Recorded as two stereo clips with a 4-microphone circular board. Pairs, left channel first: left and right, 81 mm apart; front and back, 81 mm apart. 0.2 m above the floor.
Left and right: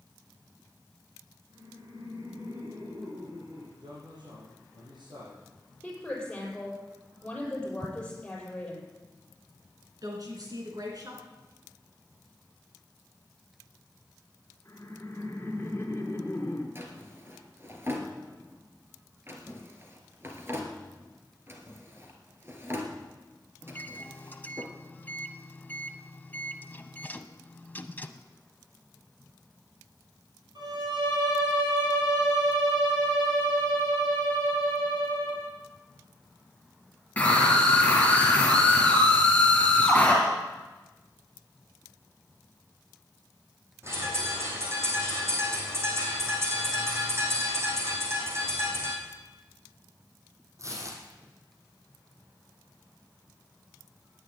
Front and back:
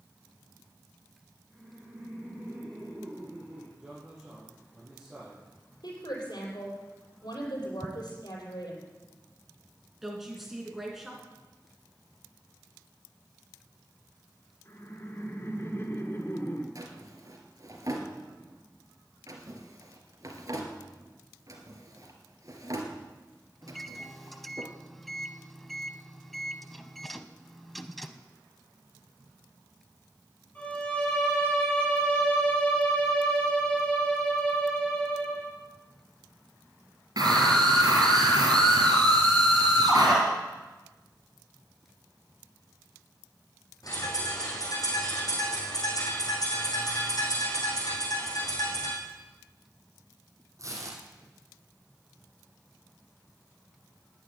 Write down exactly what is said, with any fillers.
Take, for example, one of the dwarf is exaggerated. Don't you see the grape shop?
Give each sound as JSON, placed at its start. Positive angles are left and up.
{"t": 1.5, "sound": "laughter", "azimuth_deg": -105, "distance_m": 4.0}
{"t": 3.8, "sound": "a man speaking", "azimuth_deg": -105, "distance_m": 6.0}
{"t": 5.8, "sound": "a woman speaking", "azimuth_deg": 15, "distance_m": 6.0}
{"t": 7.8, "sound": "an explosion", "azimuth_deg": -110, "distance_m": 0.6}
{"t": 10.0, "sound": "a woman speaking", "azimuth_deg": -95, "distance_m": 3.0}
{"t": 14.7, "sound": "laughter", "azimuth_deg": 35, "distance_m": 2.5}
{"t": 16.8, "sound": "a drawer", "azimuth_deg": -145, "distance_m": 2.5}
{"t": 23.6, "sound": "a microwave", "azimuth_deg": 85, "distance_m": 0.8}
{"t": 30.6, "sound": "a violin", "azimuth_deg": -70, "distance_m": 4.5}
{"t": 37.2, "sound": "a scream", "azimuth_deg": 155, "distance_m": 3.5}
{"t": 43.8, "sound": "a bird", "azimuth_deg": -35, "distance_m": 6.0}
{"t": 50.6, "sound": "tearing paper", "azimuth_deg": -135, "distance_m": 3.0}